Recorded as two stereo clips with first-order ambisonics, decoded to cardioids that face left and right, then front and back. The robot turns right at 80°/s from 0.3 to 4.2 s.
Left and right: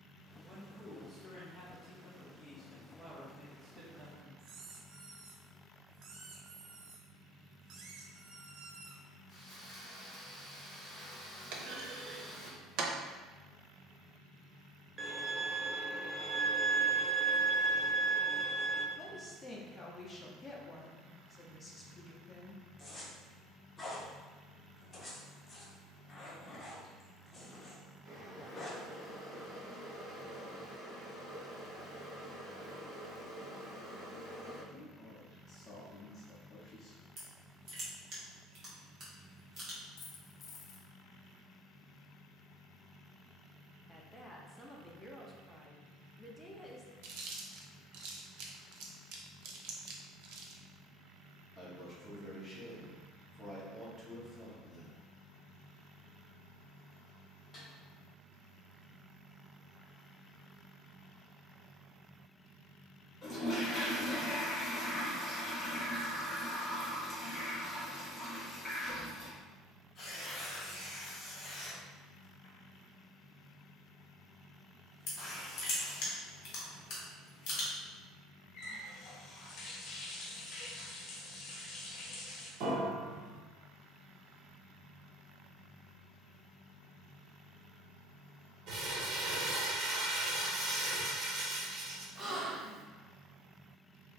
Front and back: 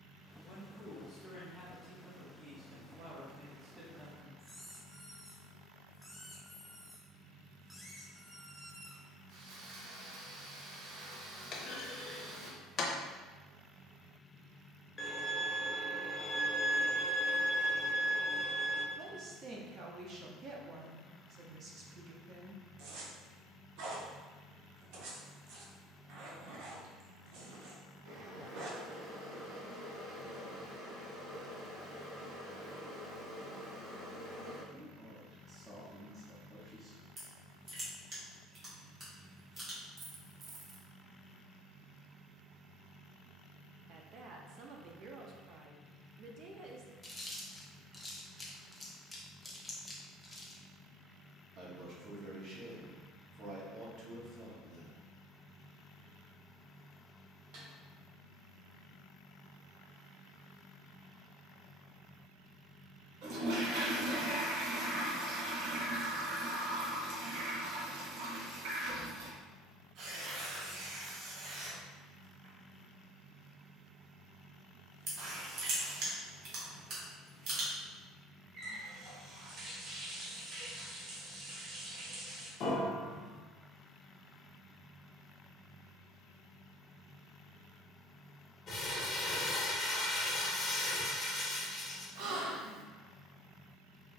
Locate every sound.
0.4 s a man speaking: 20° right, 1.0 m; by 4.3 s 80° right, 1.0 m
4.4 s a squeak: 95° right, 0.9 m
9.3 s sawing: 170° right, 1.5 m
11.5 s a clunk: 60° right, 0.6 m
15.0 s a violin: 45° right, 0.6 m
19.0 s a woman speaking: 155° left, 0.7 m
22.8 s a zipper: 165° left, 1.0 m
28.1 s boiling: 155° right, 1.8 m
34.7 s a man speaking: 125° left, 0.8 m
37.2 s crushing: 130° right, 1.4 m
40.0 s a dropped coin: 130° left, 0.6 m
43.9 s a woman speaking: straight behind, 0.6 m
47.0 s chewing: 90° right, 0.8 m
51.5 s a man speaking: 175° right, 1.3 m
57.5 s a snare drum: 160° left, 1.7 m
63.2 s a toilet flushing: 175° left, 1.6 m
70.0 s tearing paper: 160° left, 1.9 m
75.1 s crushing: 135° left, 1.9 m
78.5 s a running tap: 130° left, 1.2 m
82.6 s a piano: 60° right, 1.3 m
88.7 s crumpling: 70° right, 1.5 m
92.2 s a gasp: 165° right, 0.9 m